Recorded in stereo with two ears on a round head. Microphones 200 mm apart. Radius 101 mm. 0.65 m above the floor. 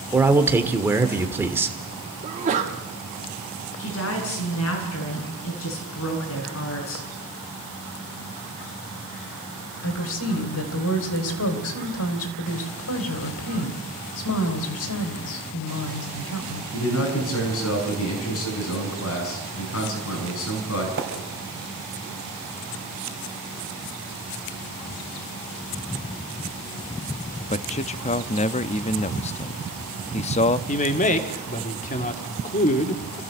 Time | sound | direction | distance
0.1 | a man speaking | 10° right (ahead or behind) | 1.7 m
2.2 | a sneeze | 35° right (ahead or behind) | 1.4 m
3.8 | a woman speaking | 60° left (ahead or behind) | 6.5 m
9.8 | a woman speaking | 70° left (ahead or behind) | 3.5 m
16.7 | a man speaking | 60° left (ahead or behind) | 6 m
21.0 | a splash | 45° right (ahead or behind) | 4 m
27.5 | a man speaking | 30° left (ahead or behind) | 0.5 m
30.7 | a man speaking | 35° left (ahead or behind) | 1.8 m